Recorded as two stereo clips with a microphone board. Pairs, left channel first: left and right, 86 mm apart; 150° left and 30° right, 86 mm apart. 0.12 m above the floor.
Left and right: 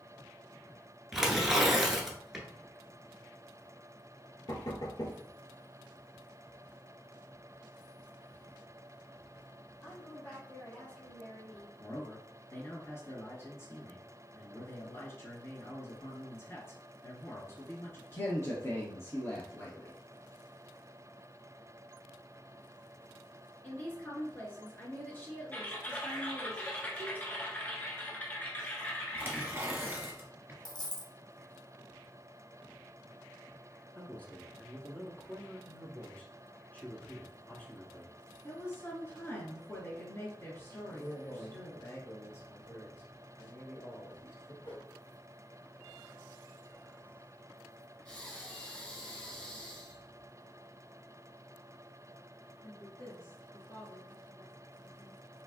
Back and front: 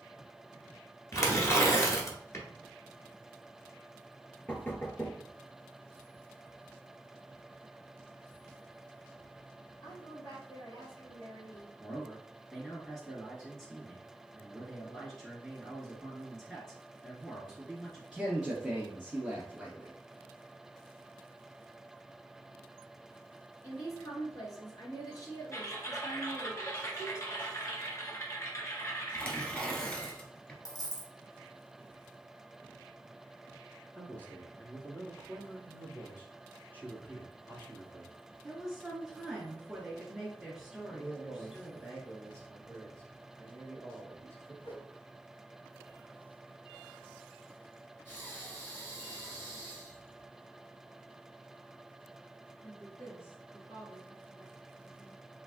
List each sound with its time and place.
1.1 s tearing paper: 175° right, 1.0 m
4.5 s knocking: 85° left, 1.3 m
9.8 s a woman speaking: 150° left, 1.9 m
11.8 s a man speaking: 65° left, 1.8 m
18.1 s a man speaking: 60° left, 1.7 m
23.6 s a woman speaking: 145° left, 1.8 m
25.5 s typing on a keyboard: 145° left, 1.1 m
29.1 s tearing paper: 145° right, 1.2 m
30.6 s a dropped coin: 115° left, 1.0 m
34.0 s a man speaking: 125° left, 1.1 m
38.4 s a woman speaking: 55° left, 1.2 m
40.9 s a man speaking: 75° left, 1.4 m
44.6 s a whoosh: 115° left, 1.6 m
48.0 s breathing: 145° left, 1.4 m
52.6 s a woman speaking: 110° left, 1.5 m